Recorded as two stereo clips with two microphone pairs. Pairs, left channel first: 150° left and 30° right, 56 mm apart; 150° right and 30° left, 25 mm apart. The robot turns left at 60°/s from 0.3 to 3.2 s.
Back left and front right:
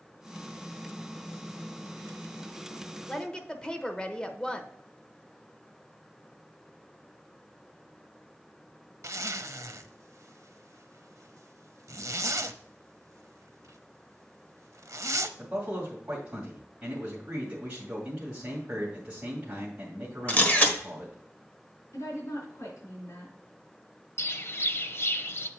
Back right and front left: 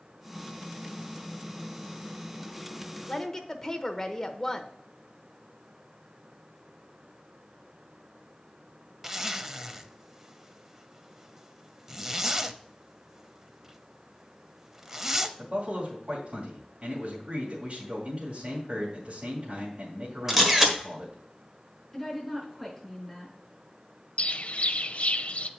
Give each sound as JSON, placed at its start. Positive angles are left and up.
{"t": 3.1, "sound": "a woman speaking", "azimuth_deg": -155, "distance_m": 0.8}
{"t": 9.0, "sound": "a zipper", "azimuth_deg": -45, "distance_m": 0.5}
{"t": 15.4, "sound": "a man speaking", "azimuth_deg": 35, "distance_m": 2.0}
{"t": 20.3, "sound": "a camera shutter", "azimuth_deg": 105, "distance_m": 1.4}
{"t": 21.9, "sound": "a woman speaking", "azimuth_deg": 115, "distance_m": 4.5}
{"t": 24.2, "sound": "a bird", "azimuth_deg": -170, "distance_m": 0.5}